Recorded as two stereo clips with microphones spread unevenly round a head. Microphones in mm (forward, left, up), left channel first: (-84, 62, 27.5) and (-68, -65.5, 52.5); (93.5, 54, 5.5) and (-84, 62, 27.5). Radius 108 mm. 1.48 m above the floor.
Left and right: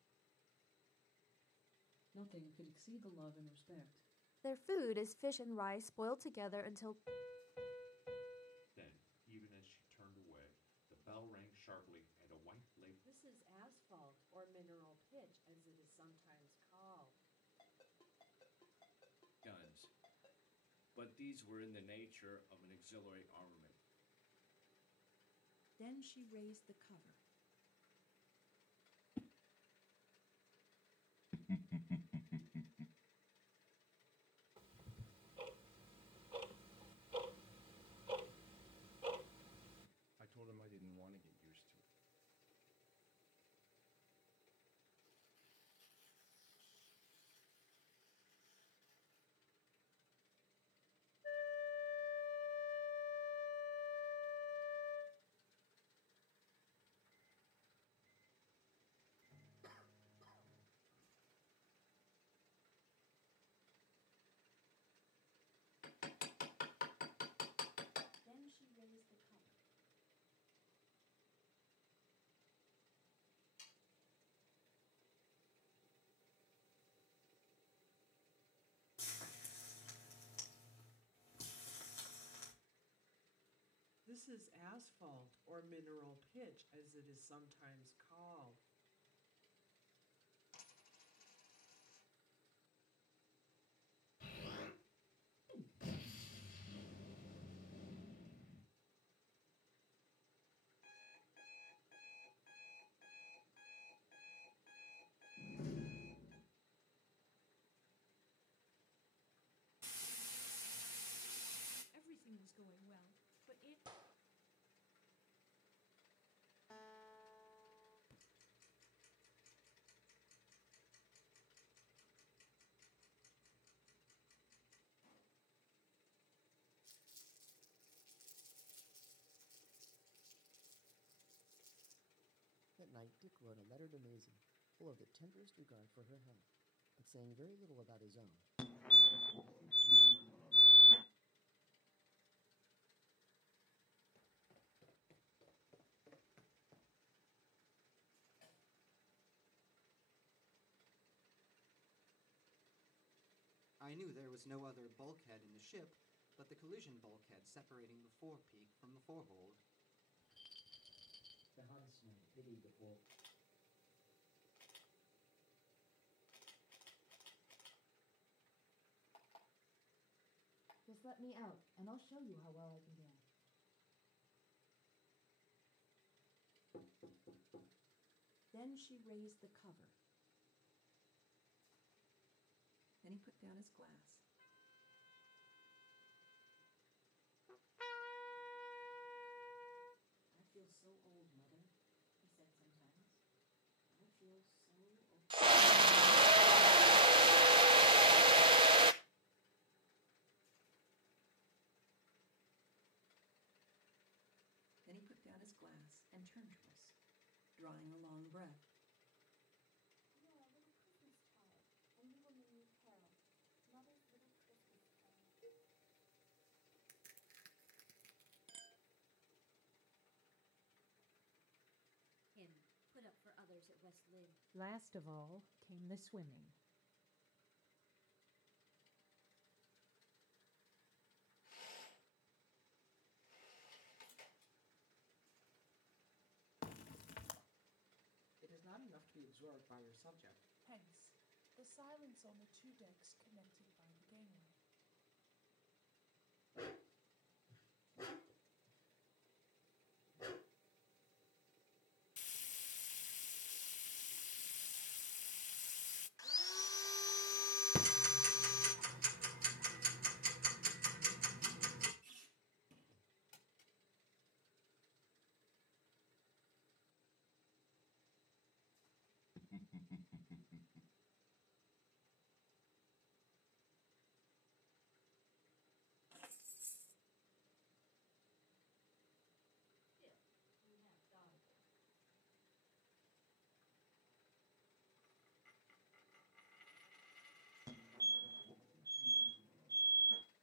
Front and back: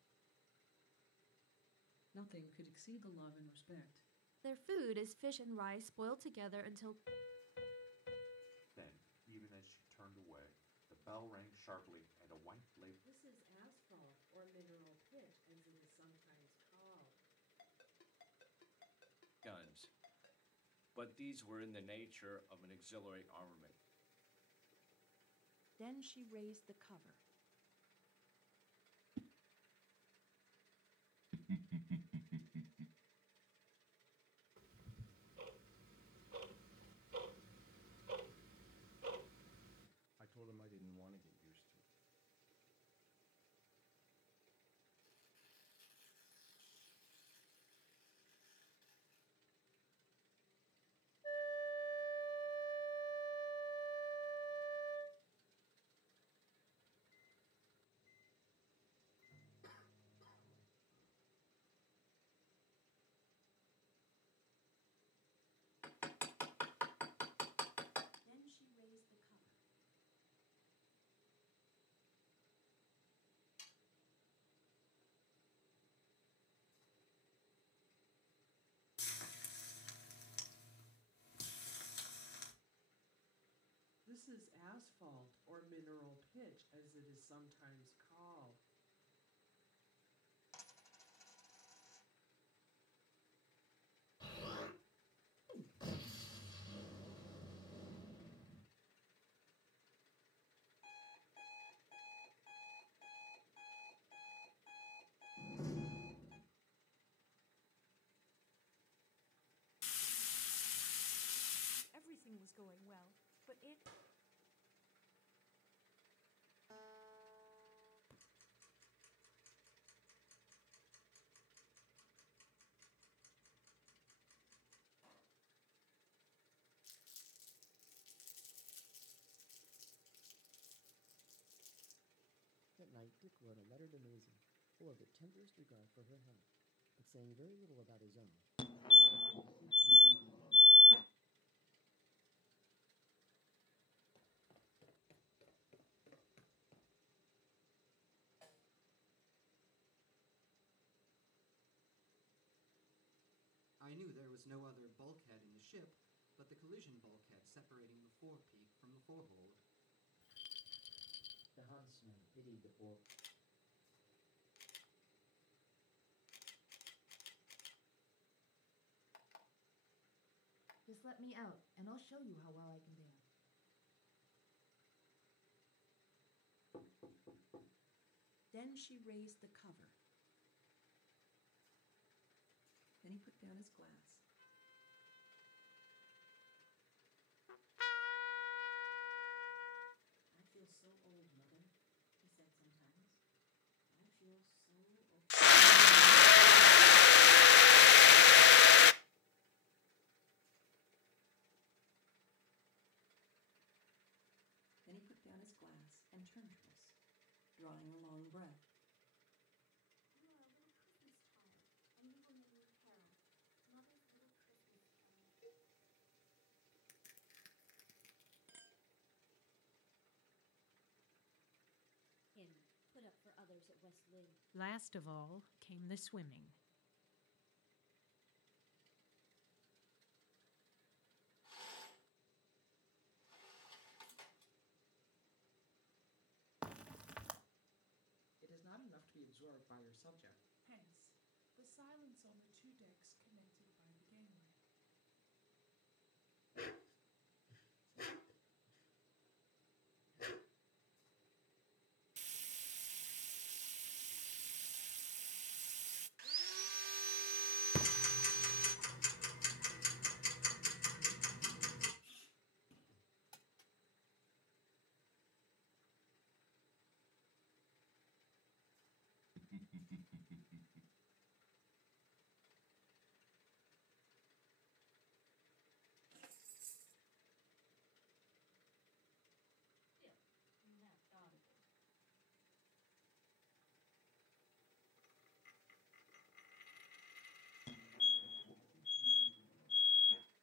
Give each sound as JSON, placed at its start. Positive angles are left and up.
{"t": 2.1, "sound": "a woman speaking", "azimuth_deg": 40, "distance_m": 2.0}
{"t": 4.4, "sound": "a woman speaking", "azimuth_deg": 170, "distance_m": 0.7}
{"t": 7.1, "sound": "a piano", "azimuth_deg": 5, "distance_m": 2.0}
{"t": 8.8, "sound": "a man speaking", "azimuth_deg": 70, "distance_m": 4.0}
{"t": 13.0, "sound": "a woman speaking", "azimuth_deg": -130, "distance_m": 2.5}
{"t": 17.6, "sound": "a ringtone", "azimuth_deg": 20, "distance_m": 3.0}
{"t": 19.4, "sound": "a man speaking", "azimuth_deg": 85, "distance_m": 2.5}
{"t": 25.8, "sound": "a woman speaking", "azimuth_deg": 95, "distance_m": 1.4}
{"t": 29.2, "sound": "a whoosh", "azimuth_deg": 170, "distance_m": 0.6}
{"t": 31.3, "sound": "laughter", "azimuth_deg": 170, "distance_m": 0.8}
{"t": 34.6, "sound": "ticking", "azimuth_deg": -130, "distance_m": 2.5}
{"t": 40.2, "sound": "a man speaking", "azimuth_deg": -100, "distance_m": 1.0}
{"t": 45.0, "sound": "tearing paper", "azimuth_deg": 40, "distance_m": 7.5}
{"t": 51.2, "sound": "a flute", "azimuth_deg": 65, "distance_m": 2.5}
{"t": 56.7, "sound": "a microwave", "azimuth_deg": -65, "distance_m": 2.5}
{"t": 59.6, "sound": "a cough", "azimuth_deg": -55, "distance_m": 4.0}
{"t": 65.8, "sound": "hammering", "azimuth_deg": 80, "distance_m": 4.0}
{"t": 68.2, "sound": "a woman speaking", "azimuth_deg": 0, "distance_m": 4.5}
{"t": 73.6, "sound": "sawing", "azimuth_deg": 45, "distance_m": 5.0}
{"t": 79.0, "sound": "frying", "azimuth_deg": 25, "distance_m": 5.0}
{"t": 84.1, "sound": "a woman speaking", "azimuth_deg": -110, "distance_m": 2.5}
{"t": 90.5, "sound": "a dropped coin", "azimuth_deg": 75, "distance_m": 9.0}
{"t": 94.2, "sound": "an explosion", "azimuth_deg": 65, "distance_m": 5.5}
{"t": 100.8, "sound": "an alarm clock", "azimuth_deg": 55, "distance_m": 5.5}
{"t": 105.4, "sound": "a door slam", "azimuth_deg": 70, "distance_m": 1.8}
{"t": 109.8, "sound": "frying", "azimuth_deg": -5, "distance_m": 1.5}
{"t": 111.9, "sound": "a woman speaking", "azimuth_deg": 75, "distance_m": 1.0}
{"t": 113.8, "sound": "a gunshot", "azimuth_deg": -140, "distance_m": 2.0}
{"t": 116.7, "sound": "a guitar", "azimuth_deg": -165, "distance_m": 1.1}
{"t": 118.1, "sound": "ticking", "azimuth_deg": 75, "distance_m": 5.5}
{"t": 125.0, "sound": "a pop", "azimuth_deg": 75, "distance_m": 7.5}
{"t": 126.8, "sound": "crumpling", "azimuth_deg": -5, "distance_m": 3.5}
{"t": 132.8, "sound": "a man speaking", "azimuth_deg": -125, "distance_m": 0.7}
{"t": 138.6, "sound": "a fire alarm", "azimuth_deg": 35, "distance_m": 0.9}
{"t": 144.2, "sound": "footsteps", "azimuth_deg": 60, "distance_m": 2.5}
{"t": 148.4, "sound": "a snare drum", "azimuth_deg": 75, "distance_m": 8.0}
{"t": 153.8, "sound": "a man speaking", "azimuth_deg": -150, "distance_m": 1.5}
{"t": 160.2, "sound": "a rattle", "azimuth_deg": 10, "distance_m": 0.7}
{"t": 161.6, "sound": "a man speaking", "azimuth_deg": 45, "distance_m": 3.5}
{"t": 163.1, "sound": "a camera shutter", "azimuth_deg": 5, "distance_m": 1.1}
{"t": 169.1, "sound": "an alarm clock", "azimuth_deg": 30, "distance_m": 2.5}
{"t": 170.9, "sound": "a woman speaking", "azimuth_deg": 20, "distance_m": 1.6}
{"t": 176.7, "sound": "knocking", "azimuth_deg": 55, "distance_m": 6.5}
{"t": 178.5, "sound": "a woman speaking", "azimuth_deg": 25, "distance_m": 1.5}
{"t": 183.0, "sound": "a woman speaking", "azimuth_deg": -55, "distance_m": 2.0}
{"t": 184.4, "sound": "a trumpet", "azimuth_deg": 40, "distance_m": 7.5}
{"t": 187.5, "sound": "a trumpet", "azimuth_deg": 10, "distance_m": 0.5}
{"t": 190.3, "sound": "a woman speaking", "azimuth_deg": 10, "distance_m": 4.5}
{"t": 195.3, "sound": "a scream", "azimuth_deg": -30, "distance_m": 0.5}
{"t": 204.9, "sound": "a woman speaking", "azimuth_deg": -65, "distance_m": 3.0}
{"t": 210.1, "sound": "a woman speaking", "azimuth_deg": -15, "distance_m": 4.0}
{"t": 215.4, "sound": "a cowbell", "azimuth_deg": 50, "distance_m": 7.0}
{"t": 216.9, "sound": "a crack", "azimuth_deg": -65, "distance_m": 1.1}
{"t": 218.5, "sound": "a clink", "azimuth_deg": -105, "distance_m": 0.8}
{"t": 222.3, "sound": "a woman speaking", "azimuth_deg": -65, "distance_m": 1.8}
{"t": 224.5, "sound": "a woman speaking", "azimuth_deg": -10, "distance_m": 0.5}
{"t": 231.4, "sound": "a rattle", "azimuth_deg": 60, "distance_m": 7.5}
{"t": 236.6, "sound": "a crack", "azimuth_deg": 100, "distance_m": 1.4}
{"t": 238.4, "sound": "a man speaking", "azimuth_deg": -50, "distance_m": 3.0}
{"t": 240.7, "sound": "a woman speaking", "azimuth_deg": -140, "distance_m": 2.5}
{"t": 246.6, "sound": "a dog barking", "azimuth_deg": 15, "distance_m": 1.6}
{"t": 252.2, "sound": "frying", "azimuth_deg": 125, "distance_m": 0.6}
{"t": 256.2, "sound": "sawing", "azimuth_deg": 165, "distance_m": 1.2}
{"t": 257.8, "sound": "ticking", "azimuth_deg": -60, "distance_m": 2.5}
{"t": 262.0, "sound": "a squeak", "azimuth_deg": -70, "distance_m": 3.5}
{"t": 263.3, "sound": "crumpling", "azimuth_deg": 65, "distance_m": 9.0}
{"t": 269.4, "sound": "laughter", "azimuth_deg": 165, "distance_m": 1.2}
{"t": 276.1, "sound": "keys jangling", "azimuth_deg": -145, "distance_m": 1.3}
{"t": 280.0, "sound": "a woman speaking", "azimuth_deg": 40, "distance_m": 7.0}
{"t": 285.0, "sound": "a dropped coin", "azimuth_deg": 0, "distance_m": 1.6}
{"t": 287.7, "sound": "a fire alarm", "azimuth_deg": -15, "distance_m": 1.4}